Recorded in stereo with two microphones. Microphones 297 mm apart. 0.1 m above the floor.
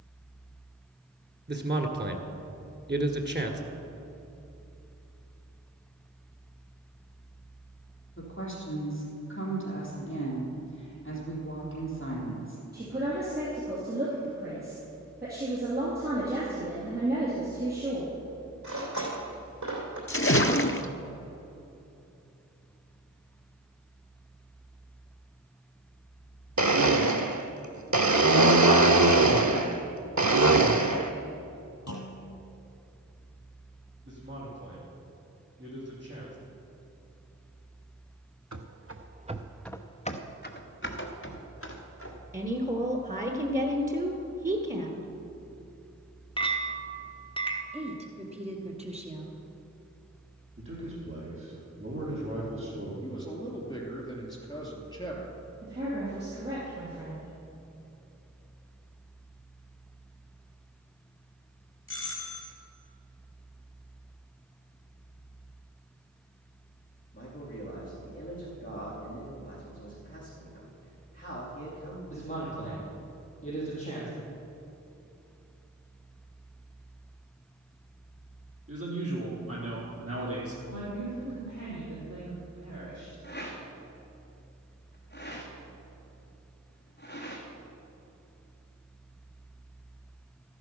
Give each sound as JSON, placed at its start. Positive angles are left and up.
{"t": 1.5, "sound": "a man speaking", "side_deg": -35, "distance_m": 1.4}
{"t": 8.2, "sound": "a woman speaking", "side_deg": 40, "distance_m": 4.0}
{"t": 12.7, "sound": "a man speaking", "side_deg": -30, "distance_m": 3.0}
{"t": 18.6, "sound": "cutlery clinking", "side_deg": -75, "distance_m": 3.0}
{"t": 20.1, "sound": "a splash", "side_deg": 45, "distance_m": 0.7}
{"t": 26.6, "sound": "a blender", "side_deg": -75, "distance_m": 1.0}
{"t": 31.9, "sound": "a clunk", "side_deg": 70, "distance_m": 1.9}
{"t": 34.0, "sound": "a man speaking", "side_deg": -35, "distance_m": 4.5}
{"t": 38.5, "sound": "running footsteps", "side_deg": -70, "distance_m": 1.0}
{"t": 42.3, "sound": "a woman speaking", "side_deg": -25, "distance_m": 1.1}
{"t": 46.4, "sound": "a clink", "side_deg": 20, "distance_m": 1.0}
{"t": 47.7, "sound": "a woman speaking", "side_deg": -20, "distance_m": 2.0}
{"t": 50.6, "sound": "a man speaking", "side_deg": -45, "distance_m": 4.5}
{"t": 53.0, "sound": "a man speaking", "side_deg": 15, "distance_m": 2.5}
{"t": 55.6, "sound": "a woman speaking", "side_deg": -35, "distance_m": 4.0}
{"t": 61.9, "sound": "a doorbell", "side_deg": 45, "distance_m": 2.5}
{"t": 67.1, "sound": "a man speaking", "side_deg": 25, "distance_m": 5.5}
{"t": 72.1, "sound": "a man speaking", "side_deg": 25, "distance_m": 5.0}
{"t": 78.7, "sound": "a man speaking", "side_deg": -50, "distance_m": 4.0}
{"t": 80.7, "sound": "a woman speaking", "side_deg": -65, "distance_m": 4.5}
{"t": 83.2, "sound": "a rattle", "side_deg": 35, "distance_m": 2.5}